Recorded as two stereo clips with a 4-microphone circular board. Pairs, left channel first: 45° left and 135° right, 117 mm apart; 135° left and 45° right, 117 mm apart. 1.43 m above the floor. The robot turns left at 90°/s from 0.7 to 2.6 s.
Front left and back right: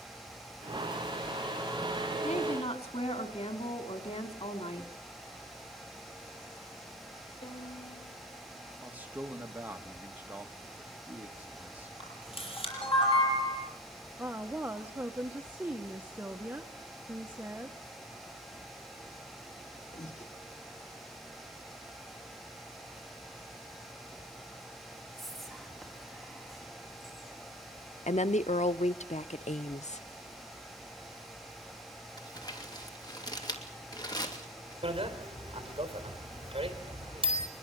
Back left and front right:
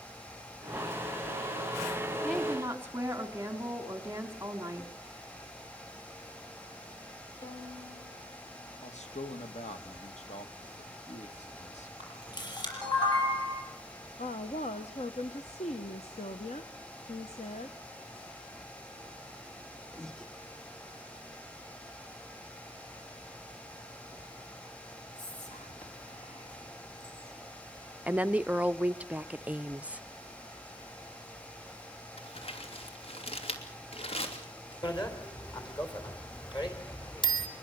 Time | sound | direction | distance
2.2 | a woman speaking | 55° left | 3 m
7.4 | a violin | 75° left | 3.5 m
8.8 | a man speaking | 150° left | 2 m
12.0 | a camera shutter | 80° left | 7 m
14.2 | a woman speaking | 150° left | 1.3 m
19.9 | breathing | 50° left | 1.7 m
25.1 | whispering | 135° left | 2.5 m
28.1 | a woman speaking | 30° left | 0.6 m
32.2 | crumpling | 100° left | 3 m
34.8 | a bicycle bell | 175° right | 3.5 m